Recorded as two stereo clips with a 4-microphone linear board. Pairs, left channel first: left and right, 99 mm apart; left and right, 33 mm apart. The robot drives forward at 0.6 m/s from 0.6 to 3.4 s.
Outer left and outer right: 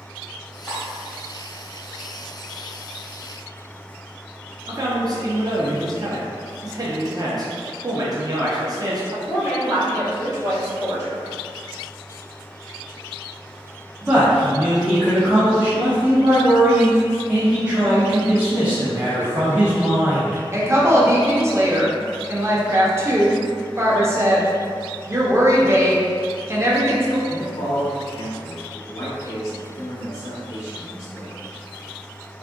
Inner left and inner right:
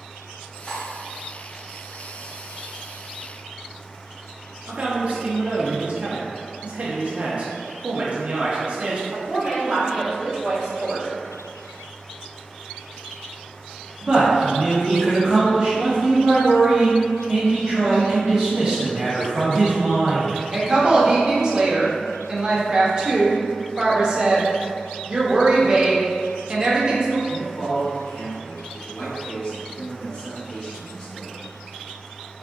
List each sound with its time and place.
0.6 s cutlery clinking: 10° left (ahead or behind), 1.9 m
4.7 s a man speaking: 40° right (ahead or behind), 0.6 m
9.1 s a woman speaking: 35° right (ahead or behind), 1.7 m
14.0 s a man speaking: 15° right (ahead or behind), 1.0 m
20.5 s a woman speaking: 25° right (ahead or behind), 0.6 m
27.3 s a man speaking: 35° left (ahead or behind), 1.4 m